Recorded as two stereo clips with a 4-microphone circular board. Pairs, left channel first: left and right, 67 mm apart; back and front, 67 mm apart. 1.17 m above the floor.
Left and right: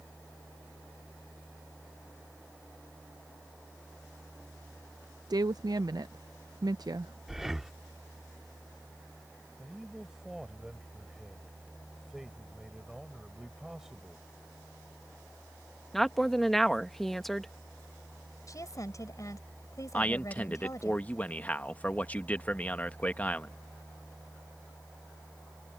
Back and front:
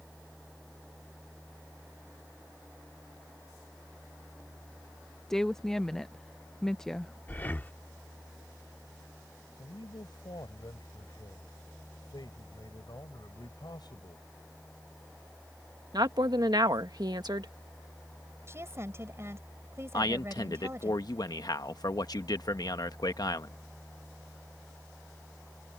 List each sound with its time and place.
5.3 s a woman speaking: 95° right
7.3 s breathing: 170° right
9.6 s a man speaking: 175° right
15.9 s a woman speaking: 5° left
18.5 s a woman speaking: 50° left
19.9 s a man speaking: 155° left